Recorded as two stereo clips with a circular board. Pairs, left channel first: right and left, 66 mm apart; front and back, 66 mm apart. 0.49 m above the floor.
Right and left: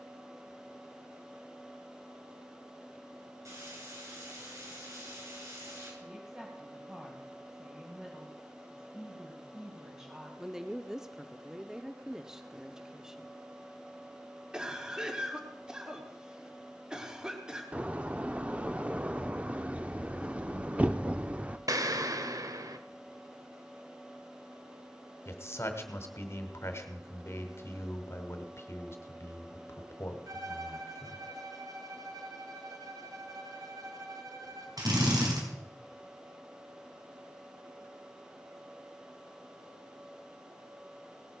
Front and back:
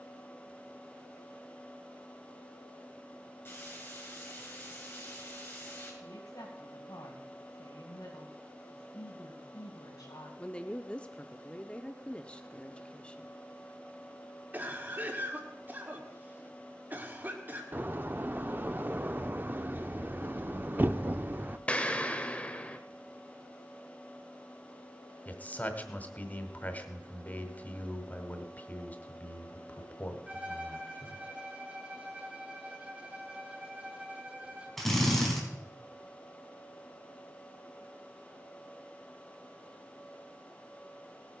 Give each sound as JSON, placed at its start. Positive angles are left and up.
{"t": 3.5, "sound": "frying", "azimuth_deg": 55, "distance_m": 6.5}
{"t": 6.0, "sound": "a woman speaking", "azimuth_deg": 15, "distance_m": 3.0}
{"t": 10.4, "sound": "a woman speaking", "azimuth_deg": 25, "distance_m": 0.7}
{"t": 14.5, "sound": "a cough", "azimuth_deg": 155, "distance_m": 1.5}
{"t": 17.7, "sound": "a door slam", "azimuth_deg": 145, "distance_m": 0.5}
{"t": 21.7, "sound": "an explosion", "azimuth_deg": 70, "distance_m": 0.9}
{"t": 25.2, "sound": "a man speaking", "azimuth_deg": -55, "distance_m": 1.7}
{"t": 30.3, "sound": "a violin", "azimuth_deg": 110, "distance_m": 1.8}
{"t": 34.8, "sound": "a drill", "azimuth_deg": 85, "distance_m": 4.0}